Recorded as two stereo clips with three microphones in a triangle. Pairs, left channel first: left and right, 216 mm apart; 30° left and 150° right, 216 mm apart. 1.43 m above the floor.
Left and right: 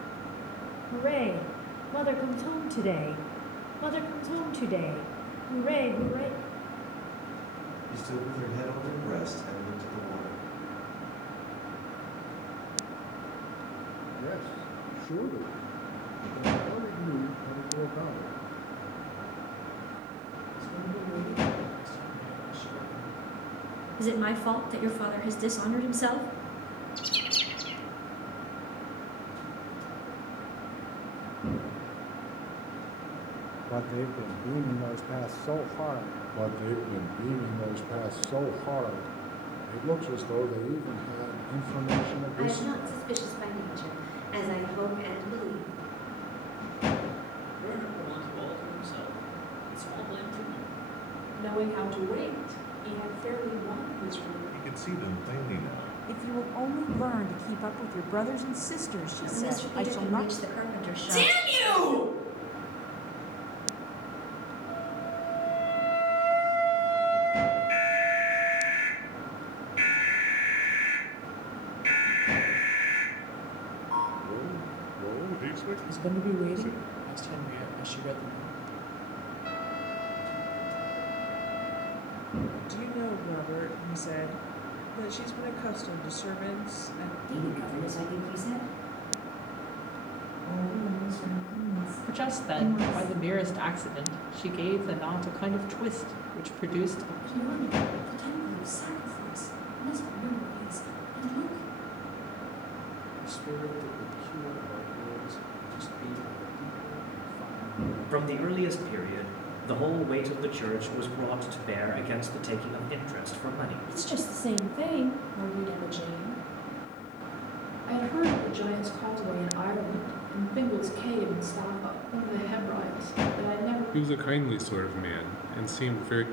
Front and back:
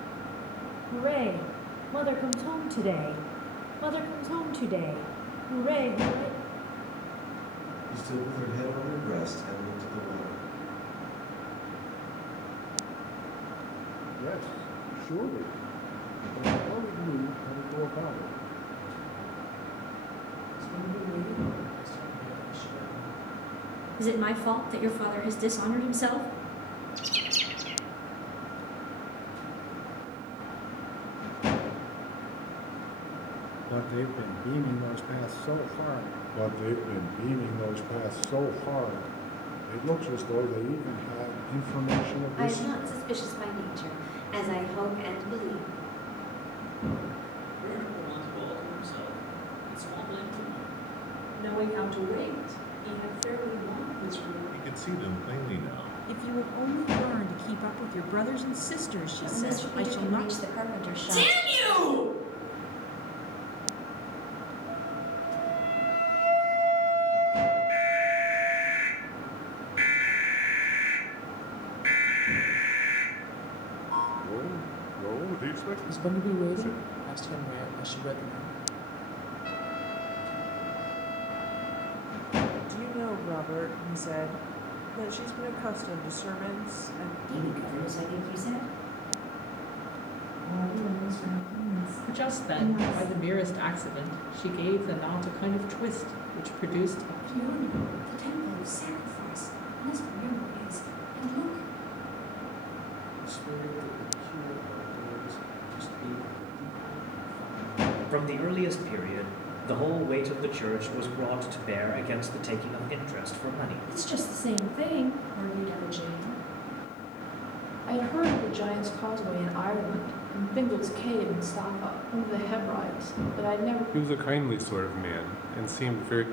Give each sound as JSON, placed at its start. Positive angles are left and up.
{"t": 0.9, "sound": "a woman speaking", "azimuth_deg": 150, "distance_m": 1.0}
{"t": 7.9, "sound": "a man speaking", "azimuth_deg": -125, "distance_m": 6.5}
{"t": 14.2, "sound": "a man speaking", "azimuth_deg": 75, "distance_m": 0.7}
{"t": 20.6, "sound": "a woman speaking", "azimuth_deg": -110, "distance_m": 3.5}
{"t": 24.0, "sound": "a woman speaking", "azimuth_deg": -115, "distance_m": 1.9}
{"t": 27.0, "sound": "a bird", "azimuth_deg": 155, "distance_m": 0.9}
{"t": 33.7, "sound": "a man speaking", "azimuth_deg": 15, "distance_m": 0.7}
{"t": 36.4, "sound": "a man speaking", "azimuth_deg": -25, "distance_m": 1.2}
{"t": 42.4, "sound": "a woman speaking", "azimuth_deg": -60, "distance_m": 3.5}
{"t": 47.4, "sound": "a man speaking", "azimuth_deg": -130, "distance_m": 5.0}
{"t": 51.4, "sound": "a woman speaking", "azimuth_deg": -155, "distance_m": 4.0}
{"t": 54.5, "sound": "a man speaking", "azimuth_deg": 50, "distance_m": 1.1}
{"t": 56.1, "sound": "a woman speaking", "azimuth_deg": 15, "distance_m": 0.8}
{"t": 59.2, "sound": "a woman speaking", "azimuth_deg": -85, "distance_m": 3.0}
{"t": 61.1, "sound": "a shout", "azimuth_deg": -140, "distance_m": 6.5}
{"t": 64.7, "sound": "a flute", "azimuth_deg": -90, "distance_m": 2.0}
{"t": 67.7, "sound": "an alarm", "azimuth_deg": -145, "distance_m": 7.0}
{"t": 74.2, "sound": "a man speaking", "azimuth_deg": -50, "distance_m": 0.9}
{"t": 75.9, "sound": "a woman speaking", "azimuth_deg": -40, "distance_m": 1.1}
{"t": 79.4, "sound": "a trumpet", "azimuth_deg": 60, "distance_m": 0.9}
{"t": 82.7, "sound": "a woman speaking", "azimuth_deg": 130, "distance_m": 0.9}
{"t": 87.2, "sound": "a woman speaking", "azimuth_deg": -170, "distance_m": 3.0}
{"t": 90.4, "sound": "a woman speaking", "azimuth_deg": -135, "distance_m": 4.5}
{"t": 92.1, "sound": "a woman speaking", "azimuth_deg": -5, "distance_m": 1.5}
{"t": 97.2, "sound": "a woman speaking", "azimuth_deg": -100, "distance_m": 6.0}
{"t": 103.2, "sound": "a man speaking", "azimuth_deg": -175, "distance_m": 2.0}
{"t": 108.1, "sound": "a man speaking", "azimuth_deg": -110, "distance_m": 1.9}
{"t": 113.9, "sound": "a woman speaking", "azimuth_deg": -155, "distance_m": 2.5}
{"t": 117.9, "sound": "a woman speaking", "azimuth_deg": -55, "distance_m": 3.0}
{"t": 123.9, "sound": "a man speaking", "azimuth_deg": 110, "distance_m": 0.7}